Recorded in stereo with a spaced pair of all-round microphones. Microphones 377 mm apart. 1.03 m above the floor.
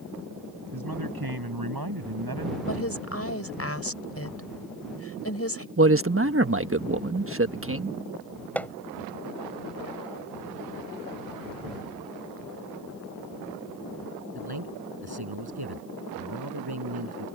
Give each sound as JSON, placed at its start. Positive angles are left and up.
{"t": 0.7, "sound": "a man speaking", "side_deg": -70}
{"t": 2.6, "sound": "a woman speaking", "side_deg": 40}
{"t": 5.8, "sound": "a man speaking", "side_deg": -35}
{"t": 8.6, "sound": "hammering", "side_deg": 5}
{"t": 14.3, "sound": "a man speaking", "side_deg": -80}